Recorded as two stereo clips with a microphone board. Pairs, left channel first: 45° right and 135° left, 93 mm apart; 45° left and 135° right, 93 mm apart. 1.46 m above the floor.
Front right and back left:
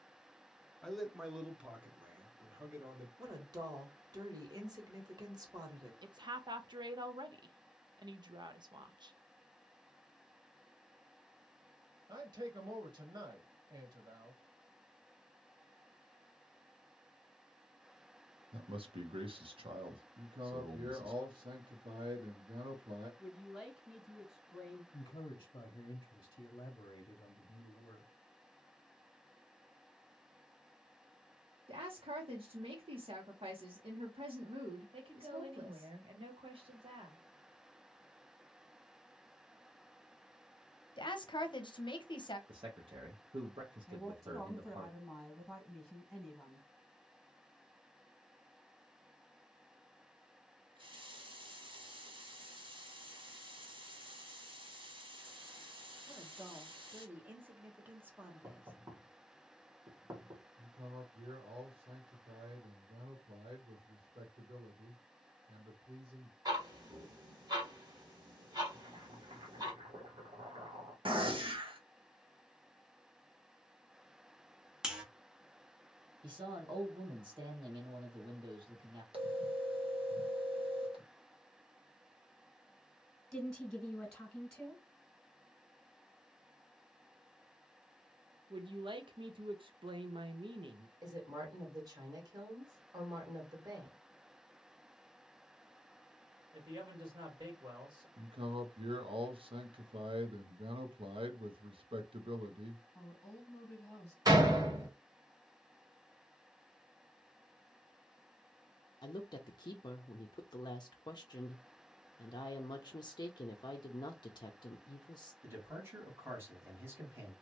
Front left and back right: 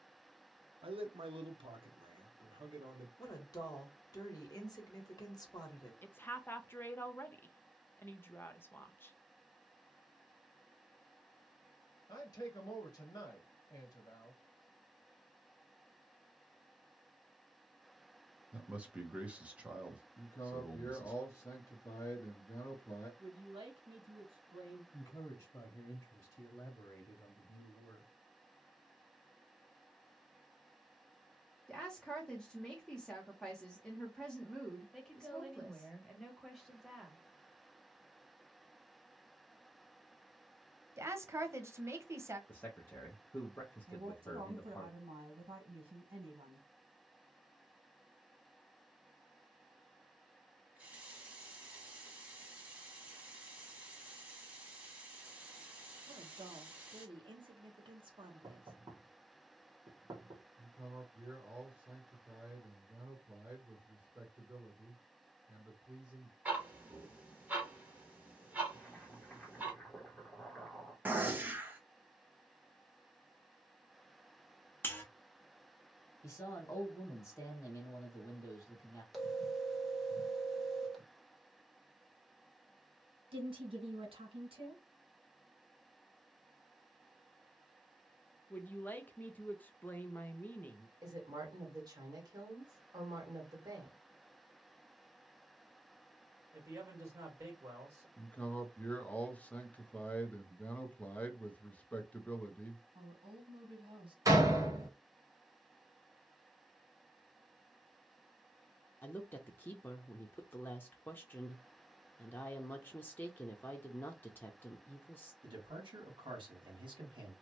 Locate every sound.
0.8 s a man speaking: 130° right, 0.6 m; by 3.1 s 160° right, 1.6 m
3.2 s a woman speaking: 90° left, 1.3 m
6.0 s a woman speaking: 110° left, 0.6 m
12.1 s a man speaking: 95° left, 1.4 m
18.5 s a man speaking: 150° left, 1.0 m
20.2 s a man speaking: 100° left, 0.9 m
23.2 s a man speaking: 140° right, 1.7 m
24.9 s a man speaking: 15° right, 0.8 m
31.7 s a woman speaking: 130° left, 1.0 m
34.9 s a woman speaking: 135° left, 1.3 m
41.0 s a woman speaking: 75° right, 0.7 m
42.5 s a man speaking: 110° left, 0.7 m
43.9 s a woman speaking: 130° right, 1.8 m
50.8 s a running tap: 155° left, 1.2 m
56.1 s a woman speaking: 155° right, 1.1 m
58.4 s knocking: 170° right, 1.1 m
60.6 s a man speaking: 160° left, 1.4 m
66.5 s ticking: 160° left, 1.7 m
68.7 s boiling: 125° left, 1.2 m
71.0 s a gunshot: 155° left, 0.9 m
74.8 s a buzzer: 60° left, 0.8 m
76.2 s a man speaking: 100° left, 1.5 m
79.1 s a phone ringing: 135° left, 1.2 m
83.3 s a woman speaking: 125° right, 1.8 m
88.5 s a man speaking: 115° left, 0.6 m
91.0 s a woman speaking: straight behind, 1.9 m
96.5 s a man speaking: straight behind, 1.9 m
98.2 s a man speaking: 120° left, 0.8 m
103.0 s a woman speaking: 120° right, 1.4 m
104.2 s a door slam: straight behind, 1.2 m
109.0 s a woman speaking: 20° right, 0.5 m
115.4 s a man speaking: 160° right, 1.8 m